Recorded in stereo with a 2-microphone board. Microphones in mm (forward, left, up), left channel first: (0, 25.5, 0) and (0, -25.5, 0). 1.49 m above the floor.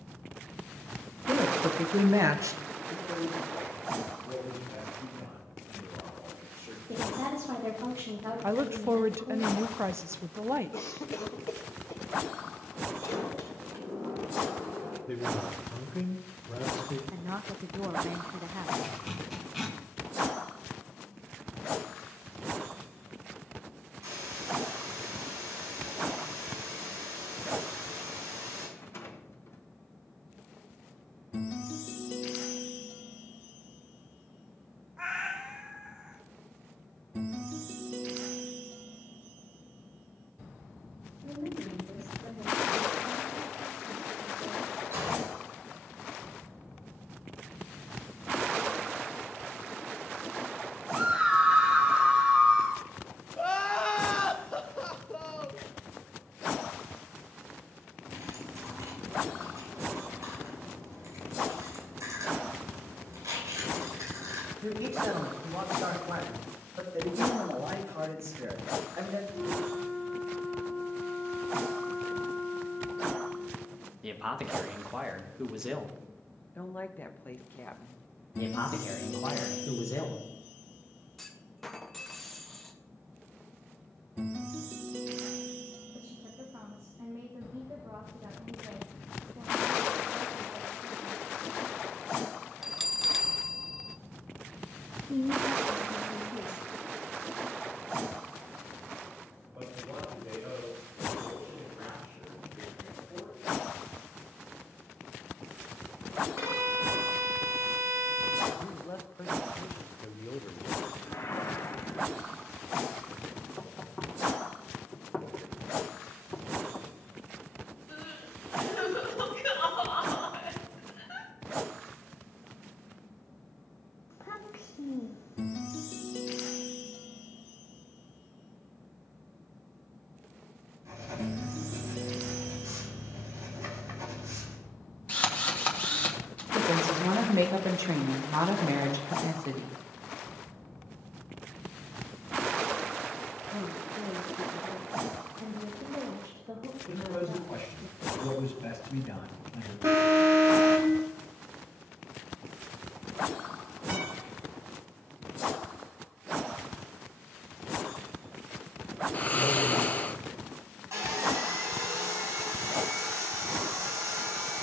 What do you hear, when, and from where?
1.3 s a woman speaking: 60° right (ahead or behind), 1.4 m; by 2.6 s 80° right, 0.8 m
2.9 s a man speaking: 55° right (ahead or behind), 6 m
6.9 s a woman speaking: 65° right (ahead or behind), 1.4 m
8.4 s a woman speaking: 60° right (ahead or behind), 0.6 m
10.7 s a cough: 65° left (ahead or behind), 1.3 m
13.0 s a sliding door: 70° right (ahead or behind), 5 m
15.1 s a man speaking: 10° left (ahead or behind), 1.1 m
17.1 s a woman speaking: 50° right (ahead or behind), 0.6 m
18.8 s a zipper: 5° right (ahead or behind), 1.8 m
24.0 s a hiss: 80° right, 6.5 m
28.8 s a rattle: 50° left (ahead or behind), 1.2 m
35.0 s a cat meowing: 15° right (ahead or behind), 1.6 m
41.2 s a woman speaking: 65° right (ahead or behind), 5 m
44.9 s a gunshot: 50° right (ahead or behind), 5.5 m
51.0 s a scream: 15° right (ahead or behind), 2.5 m
53.4 s crying: 20° left (ahead or behind), 0.9 m
58.1 s cutlery clinking: 80° right, 5 m
64.6 s a man speaking: 80° right, 3.5 m
66.9 s a man speaking: 60° right (ahead or behind), 2.5 m
69.3 s a flute: 10° left (ahead or behind), 0.6 m
74.0 s a man speaking: 10° right (ahead or behind), 1.5 m
76.5 s a woman speaking: 40° left (ahead or behind), 1.0 m
78.4 s a man speaking: 75° left (ahead or behind), 1.4 m
81.2 s a clunk: 5° left (ahead or behind), 1.2 m
85.9 s a woman speaking: 80° right, 1.5 m
92.6 s a bell: 5° right (ahead or behind), 0.5 m
95.1 s a woman speaking: 20° right (ahead or behind), 1.6 m
99.5 s a man speaking: 40° right (ahead or behind), 6.5 m
106.4 s a violin: 60° right (ahead or behind), 1.3 m
108.5 s a man speaking: 55° left (ahead or behind), 1.0 m
111.0 s a whoosh: 60° left (ahead or behind), 1.1 m
113.6 s knocking: 15° left (ahead or behind), 1.5 m
117.9 s crying: 40° left (ahead or behind), 3 m
124.1 s a child speaking: 60° left (ahead or behind), 1.3 m
130.8 s writing: 80° right, 3 m
135.1 s a drill: 25° left (ahead or behind), 1.4 m
136.5 s a woman speaking: 85° right, 1.4 m
143.5 s a woman speaking: 80° right, 1.3 m
146.9 s a man speaking: 60° left (ahead or behind), 2.5 m
149.8 s an alarm: 65° right (ahead or behind), 2.5 m
153.9 s a guitar: 35° right (ahead or behind), 7.5 m
159.1 s snoring: 35° left (ahead or behind), 0.6 m
160.9 s sawing: 65° right (ahead or behind), 4.5 m